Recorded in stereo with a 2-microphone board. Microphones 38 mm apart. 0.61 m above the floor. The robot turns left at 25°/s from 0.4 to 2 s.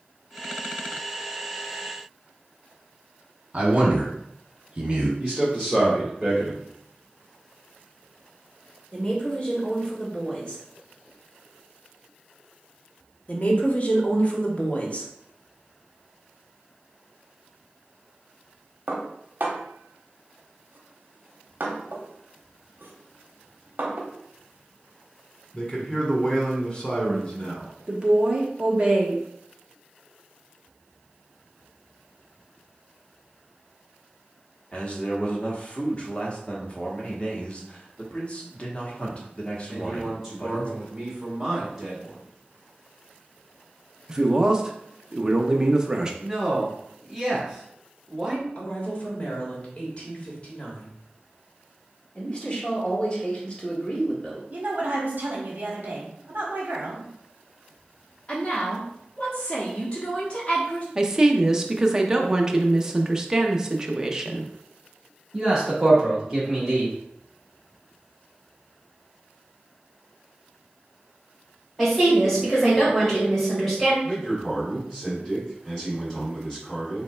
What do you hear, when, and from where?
3.5 s a man speaking: 30° right (ahead or behind), 1.5 m
5.2 s a man speaking: 5° right (ahead or behind), 1.6 m
8.9 s a woman speaking: 30° left (ahead or behind), 1.6 m
13.3 s a woman speaking: 40° left (ahead or behind), 1.0 m
18.9 s dishes clattering: 65° right (ahead or behind), 1.0 m
25.5 s a man speaking: 25° left (ahead or behind), 1.5 m
27.9 s a woman speaking: 30° right (ahead or behind), 0.9 m
34.7 s a man speaking: 30° left (ahead or behind), 1.0 m
39.7 s a man speaking: 10° right (ahead or behind), 2 m
44.1 s a man speaking: 20° right (ahead or behind), 0.6 m
46.2 s a man speaking: 15° right (ahead or behind), 1.5 m
48.5 s a woman speaking: 30° left (ahead or behind), 1.5 m
52.1 s a man speaking: 25° left (ahead or behind), 1.6 m
54.5 s a woman speaking: 55° right (ahead or behind), 1.1 m
58.3 s a woman speaking: 25° left (ahead or behind), 1.0 m
61.0 s a woman speaking: 15° right (ahead or behind), 0.6 m
65.3 s a man speaking: 10° right (ahead or behind), 1.2 m
71.8 s a woman speaking: 10° left (ahead or behind), 1.7 m
74.0 s a man speaking: 15° left (ahead or behind), 2.5 m